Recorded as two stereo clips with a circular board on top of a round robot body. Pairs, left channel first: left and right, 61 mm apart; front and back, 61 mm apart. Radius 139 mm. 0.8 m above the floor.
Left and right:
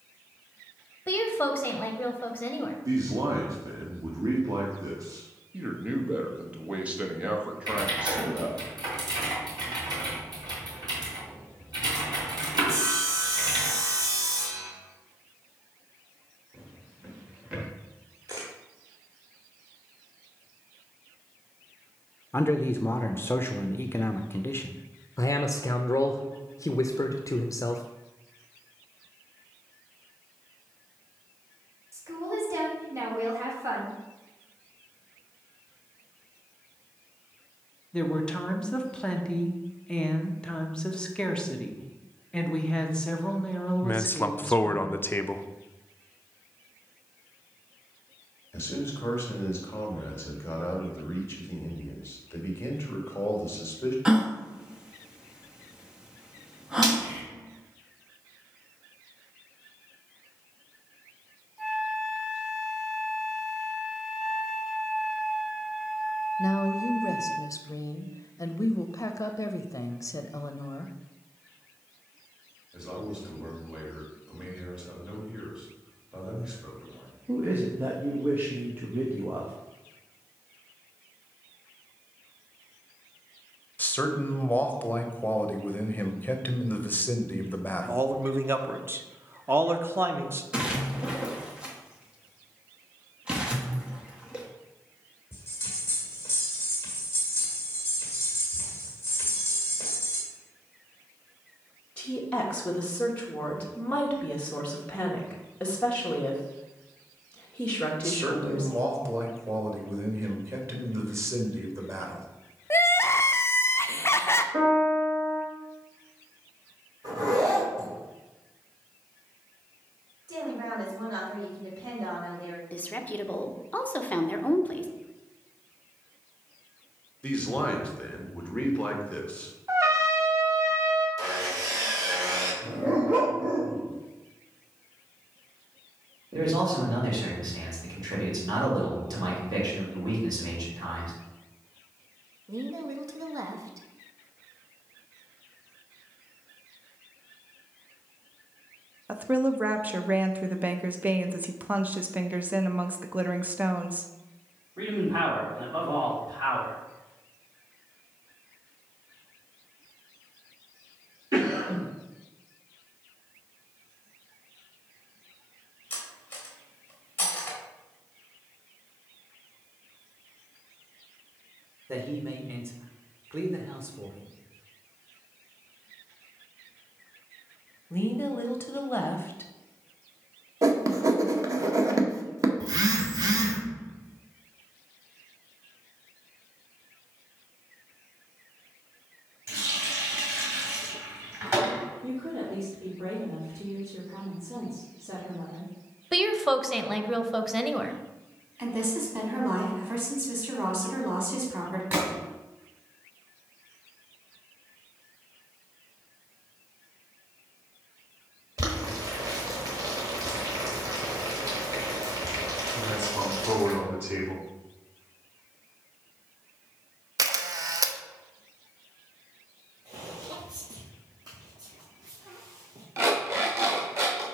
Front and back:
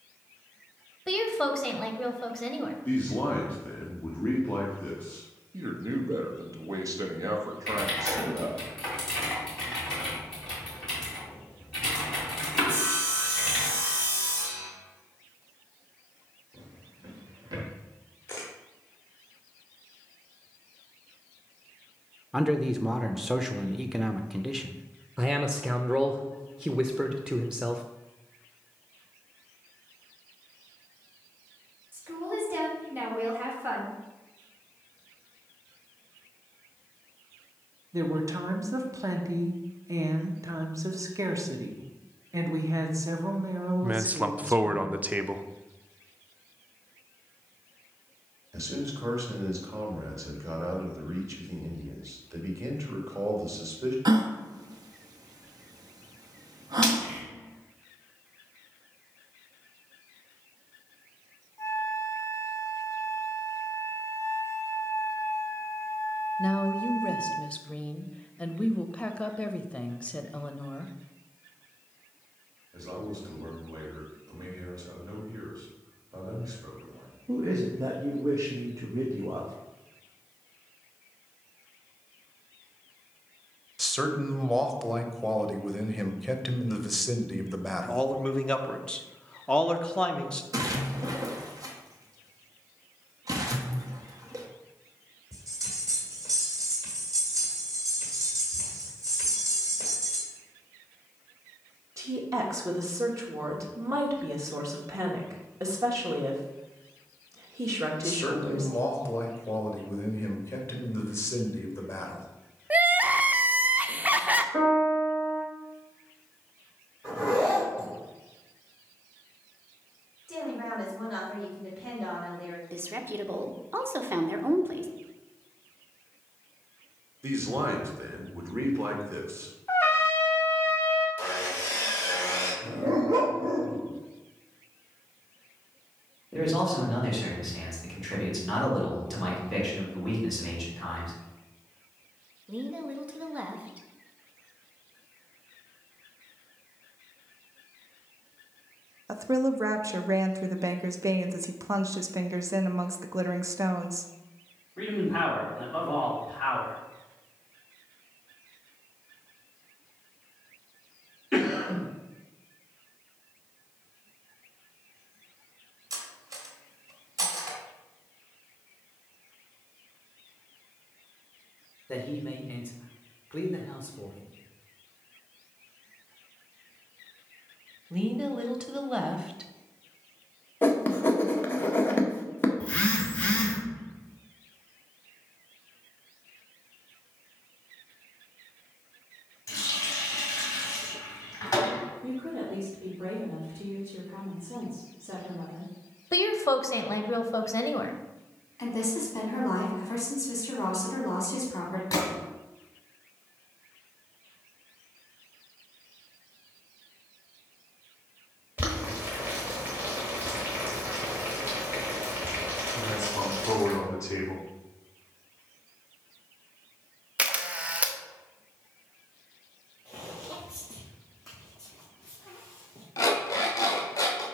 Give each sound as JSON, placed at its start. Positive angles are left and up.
{"t": 1.1, "sound": "a woman speaking", "azimuth_deg": 85, "distance_m": 1.0}
{"t": 2.9, "sound": "a man speaking", "azimuth_deg": -65, "distance_m": 0.9}
{"t": 5.5, "sound": "a man speaking", "azimuth_deg": -155, "distance_m": 0.9}
{"t": 7.7, "sound": "typing on a keyboard", "azimuth_deg": -80, "distance_m": 3.0}
{"t": 12.7, "sound": "sawing", "azimuth_deg": -115, "distance_m": 2.0}
{"t": 16.5, "sound": "a drawer", "azimuth_deg": -160, "distance_m": 1.2}
{"t": 18.3, "sound": "a camera shutter", "azimuth_deg": -55, "distance_m": 0.6}
{"t": 22.3, "sound": "a man speaking", "azimuth_deg": 100, "distance_m": 0.6}
{"t": 25.2, "sound": "a man speaking", "azimuth_deg": 105, "distance_m": 0.6}
{"t": 31.9, "sound": "a woman speaking", "azimuth_deg": -125, "distance_m": 2.0}
{"t": 37.9, "sound": "a woman speaking", "azimuth_deg": 165, "distance_m": 0.9}
{"t": 43.8, "sound": "a man speaking", "azimuth_deg": 130, "distance_m": 0.5}
{"t": 48.5, "sound": "a man speaking", "azimuth_deg": 145, "distance_m": 1.5}
{"t": 54.0, "sound": "a gasp", "azimuth_deg": -165, "distance_m": 0.7}
{"t": 56.8, "sound": "frying", "azimuth_deg": -75, "distance_m": 2.0}
{"t": 61.6, "sound": "a flute", "azimuth_deg": -5, "distance_m": 0.7}
{"t": 66.4, "sound": "a woman speaking", "azimuth_deg": 70, "distance_m": 0.6}
{"t": 72.7, "sound": "a man speaking", "azimuth_deg": -165, "distance_m": 2.5}
{"t": 77.3, "sound": "a man speaking", "azimuth_deg": -145, "distance_m": 0.9}
{"t": 83.8, "sound": "a man speaking", "azimuth_deg": 95, "distance_m": 0.9}
{"t": 87.9, "sound": "a man speaking", "azimuth_deg": -65, "distance_m": 0.8}
{"t": 90.5, "sound": "a splash", "azimuth_deg": -160, "distance_m": 1.2}
{"t": 95.3, "sound": "a bell", "azimuth_deg": 145, "distance_m": 1.5}
{"t": 102.0, "sound": "a woman speaking", "azimuth_deg": 160, "distance_m": 1.3}
{"t": 108.0, "sound": "a man speaking", "azimuth_deg": -45, "distance_m": 1.6}
{"t": 112.7, "sound": "crying", "azimuth_deg": 125, "distance_m": 0.6}
{"t": 114.5, "sound": "a piano", "azimuth_deg": -110, "distance_m": 1.7}
{"t": 117.0, "sound": "a zipper", "azimuth_deg": -105, "distance_m": 3.0}
{"t": 120.3, "sound": "a woman speaking", "azimuth_deg": -95, "distance_m": 3.0}
{"t": 122.7, "sound": "a woman speaking", "azimuth_deg": 145, "distance_m": 0.9}
{"t": 127.2, "sound": "a man speaking", "azimuth_deg": 155, "distance_m": 1.4}
{"t": 129.7, "sound": "a trumpet", "azimuth_deg": -55, "distance_m": 1.0}
{"t": 131.2, "sound": "sawing", "azimuth_deg": -60, "distance_m": 2.0}
{"t": 132.6, "sound": "a dog barking", "azimuth_deg": -155, "distance_m": 0.9}
{"t": 136.3, "sound": "a man speaking", "azimuth_deg": -90, "distance_m": 3.0}
{"t": 142.5, "sound": "a woman speaking", "azimuth_deg": -115, "distance_m": 1.1}
{"t": 149.1, "sound": "a woman speaking", "azimuth_deg": -150, "distance_m": 0.6}
{"t": 154.8, "sound": "a man speaking", "azimuth_deg": -75, "distance_m": 3.5}
{"t": 161.3, "sound": "a cough", "azimuth_deg": -90, "distance_m": 3.0}
{"t": 165.9, "sound": "cutlery clinking", "azimuth_deg": 155, "distance_m": 1.6}
{"t": 171.9, "sound": "a man speaking", "azimuth_deg": -50, "distance_m": 1.5}
{"t": 177.9, "sound": "a woman speaking", "azimuth_deg": 115, "distance_m": 1.1}
{"t": 180.6, "sound": "writing", "azimuth_deg": -55, "distance_m": 0.9}
{"t": 182.6, "sound": "a phone buzzing", "azimuth_deg": -70, "distance_m": 0.9}
{"t": 189.5, "sound": "a running tap", "azimuth_deg": -40, "distance_m": 2.5}
{"t": 192.0, "sound": "a woman speaking", "azimuth_deg": -125, "distance_m": 2.5}
{"t": 196.1, "sound": "a woman speaking", "azimuth_deg": -5, "distance_m": 0.8}
{"t": 198.6, "sound": "a woman speaking", "azimuth_deg": -40, "distance_m": 2.5}
{"t": 201.9, "sound": "a gunshot", "azimuth_deg": -35, "distance_m": 1.8}
{"t": 208.6, "sound": "boiling", "azimuth_deg": -120, "distance_m": 1.0}
{"t": 212.7, "sound": "a man speaking", "azimuth_deg": -40, "distance_m": 2.5}
{"t": 217.2, "sound": "a camera shutter", "azimuth_deg": -110, "distance_m": 0.7}
{"t": 219.8, "sound": "footsteps", "azimuth_deg": -105, "distance_m": 2.5}
{"t": 223.0, "sound": "an alarm clock", "azimuth_deg": -40, "distance_m": 1.1}